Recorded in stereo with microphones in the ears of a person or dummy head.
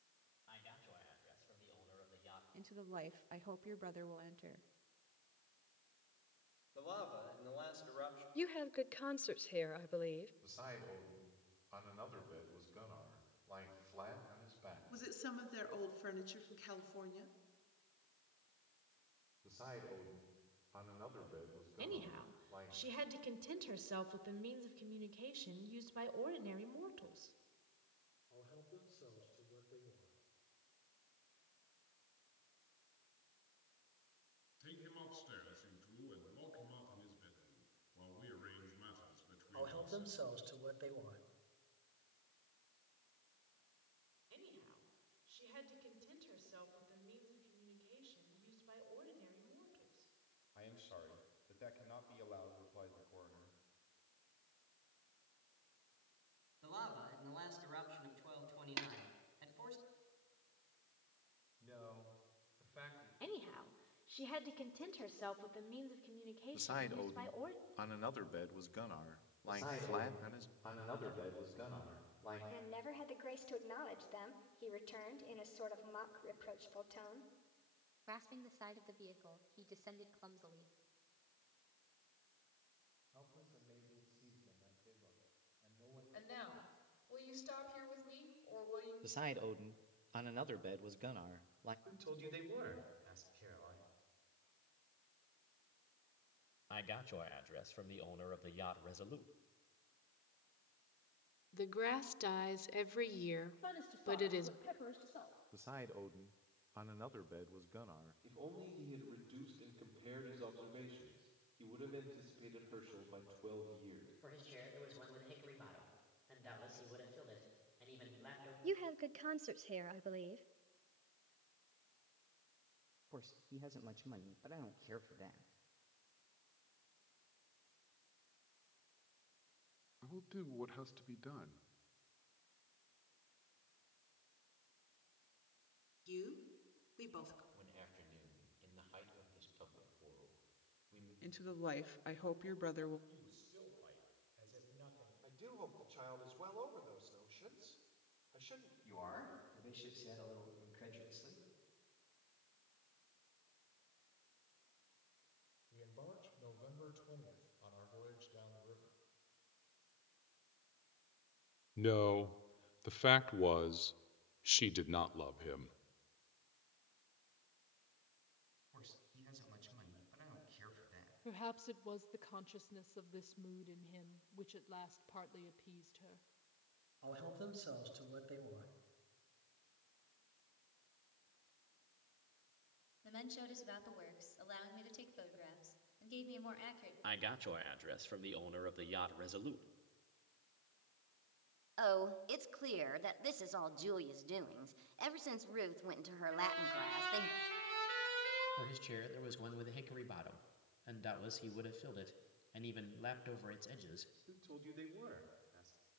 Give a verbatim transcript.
Into the life I hope your brother will enter. You have good concerts here, I believe. Was it some of their old furniture from California? Anyhow, she had to content herself with the means of communication used by ordinary mortals. All help themselves to what they want. Take him upstairs, you two, and lock him up in his bedroom, while we arrange matters between us. All help themselves to what they want. Anyhow, she had to content herself with the means of communication used by ordinary mortals. I am sorry, but that cannot be allowed, replied the coroner. The lava, in the last eruption of twelve twenty-nine, had forced... No, the fact is... Anyhow, she had to content herself with the means of communication Beside used Odin, by or... on another bed was Gunnar, lying Beside flat Odin, on his... On another bed was Gunnar, lying... And never had the grace to acknowledge them, he returned in a sort of mock reproachful tone. Grasping the side of the vehicle, he descended clumsily. Helpless and Mayfield seized them as they looked, and no one... And now, will you stop here with me, or will you... Beside Odin, on another bed was Gunnar, like... Who told you they were? Asked Caroline. I got your address from the owner of the yacht Resolute. The grass dies every year, but it is... Beside Odin, on another bed was Gunnar. If only he had reduced and compared his observations, he would have anticipated Herschel by twelve years. For his chair there was one with a hickory bottom, and doubtless he would have filled it, and even left over... You have good concerts here, I believe. Of course, he hasn't much money, but I don't care for that. I will do what has to be done. You? We both... One afternoon, in the height of this public quarrel, we... Into the life I hope your brother will... He was still white, as if nothing... I do hope the child is well over those notions. I shouldn't... You are? The bishop said a little incredulously. We embarked November twentieth on our voyage down the river. No, the fact was, she did not love him. Of course, he hasn't much money, but I don't care for that. Perhaps it was the consciousness of this mood in him which at last partly appeased her. All help themselves to what they want. The men showed us about the works, allowing me to take photographs, and gave me a more accurate... I got your address from the owner of the yacht Resolute. Oh, it's clear that this is all Julia's doings. Ever since Ruth went into her Latin class, they... For his chair there was one with a hickory bottom, and doubtless he would have filled it, and even lapped over its edges. Who told you they were? Asked.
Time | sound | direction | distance
0.5 | a man speaking | 40° left (ahead or behind) | 7 m
2.5 | a woman speaking | 30° right (ahead or behind) | 0.7 m
6.8 | a man speaking | 60° left (ahead or behind) | 5 m
8.3 | a woman speaking | 10° left (ahead or behind) | 0.6 m
10.4 | a man speaking | 5° right (ahead or behind) | 6.5 m
14.9 | a woman speaking | 70° left (ahead or behind) | 3.5 m
19.4 | a man speaking | 5° right (ahead or behind) | 4 m
21.8 | a woman speaking | 75° right (ahead or behind) | 1.5 m
28.3 | a man speaking | 75° left (ahead or behind) | 4 m
34.6 | a man speaking | 80° left | 6 m
39.5 | a man speaking | 70° right (ahead or behind) | 2.5 m
44.3 | a woman speaking | 70° right (ahead or behind) | 5 m
50.5 | a man speaking | 80° left | 2 m
56.6 | a man speaking | 80° right | 4.5 m
58.8 | tapping | 55° right (ahead or behind) | 2.5 m
61.6 | a man speaking | 5° left (ahead or behind) | 5.5 m
63.2 | a woman speaking | 15° left (ahead or behind) | 2.5 m
66.5 | a man speaking | 70° left (ahead or behind) | 1.2 m
69.5 | a man speaking | 30° left (ahead or behind) | 4 m
72.5 | a woman speaking | 40° left (ahead or behind) | 3 m
78.1 | a woman speaking | 10° right (ahead or behind) | 1.8 m
83.1 | a man speaking | 5° right (ahead or behind) | 5 m
86.1 | a woman speaking | 90° left | 5 m
89.0 | a man speaking | 35° right (ahead or behind) | 0.8 m
91.8 | a man speaking | 55° right (ahead or behind) | 5 m
96.7 | a man speaking | 40° left (ahead or behind) | 0.8 m
101.5 | a woman speaking | 55° left (ahead or behind) | 1.0 m
103.6 | a woman speaking | 50° left (ahead or behind) | 1.8 m
105.5 | a man speaking | 10° right (ahead or behind) | 0.7 m
108.2 | a man speaking | 25° right (ahead or behind) | 3 m
114.2 | a man speaking | 10° left (ahead or behind) | 6 m
118.6 | a woman speaking | 30° right (ahead or behind) | 0.6 m
123.1 | a man speaking | 15° right (ahead or behind) | 0.7 m
130.0 | a man speaking | 10° left (ahead or behind) | 0.9 m
136.1 | a woman speaking | 75° left (ahead or behind) | 4 m
137.5 | a man speaking | 30° right (ahead or behind) | 5.5 m
141.2 | a woman speaking | 60° left (ahead or behind) | 1.1 m
143.1 | a man speaking | 70° right (ahead or behind) | 4.5 m
145.2 | a man speaking | 25° right (ahead or behind) | 4 m
148.8 | a man speaking | 35° left (ahead or behind) | 8.5 m
155.7 | a man speaking | 75° left (ahead or behind) | 5 m
161.8 | a man speaking | 35° left (ahead or behind) | 0.6 m
168.7 | a man speaking | 75° right (ahead or behind) | 5 m
171.2 | a woman speaking | 30° left (ahead or behind) | 0.6 m
177.0 | a man speaking | 75° right (ahead or behind) | 3 m
183.0 | a woman speaking | 80° left | 3 m
187.0 | a man speaking | 50° right (ahead or behind) | 1.1 m
191.8 | a woman speaking | 80° right | 1.0 m
196.3 | a trumpet | 70° right (ahead or behind) | 7.5 m
198.6 | a man speaking | 50° left (ahead or behind) | 1.3 m
204.3 | a man speaking | 55° right (ahead or behind) | 2.5 m